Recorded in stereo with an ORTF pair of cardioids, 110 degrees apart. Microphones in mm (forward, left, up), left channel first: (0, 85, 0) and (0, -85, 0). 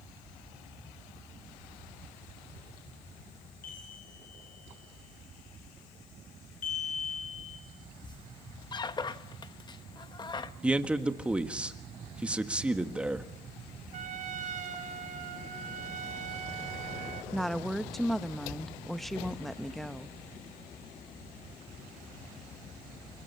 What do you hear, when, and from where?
3.6 s a chime: 55° left, 10 m
8.0 s a squeak: 25° left, 1.0 m
10.6 s a man speaking: 5° right, 1.5 m
13.9 s a trumpet: 50° right, 4 m
17.3 s a woman speaking: straight ahead, 1.0 m